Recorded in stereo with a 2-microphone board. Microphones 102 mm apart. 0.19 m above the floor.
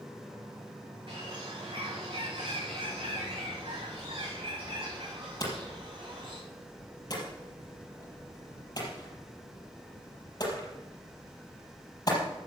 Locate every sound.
1.1 s a bird: 50° right (ahead or behind), 6 m
5.4 s hammering: 40° left (ahead or behind), 5 m